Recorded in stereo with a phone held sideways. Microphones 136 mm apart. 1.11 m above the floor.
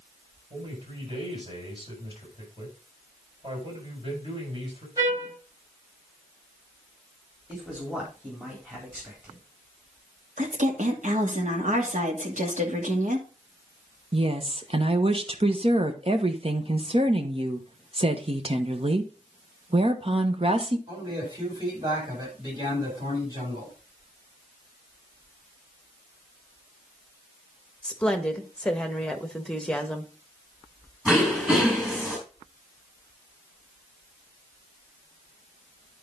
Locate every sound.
0.5 s a man speaking: 40° right (ahead or behind), 6 m
5.0 s a trumpet: 25° right (ahead or behind), 5 m
7.5 s a man speaking: 10° right (ahead or behind), 3.5 m
10.4 s a woman speaking: 65° right (ahead or behind), 2 m
14.1 s a woman speaking: 45° right (ahead or behind), 1.1 m
20.9 s a man speaking: 30° right (ahead or behind), 7.5 m
27.8 s a woman speaking: 5° left (ahead or behind), 1.2 m
31.1 s throat clearing: 5° right (ahead or behind), 3.5 m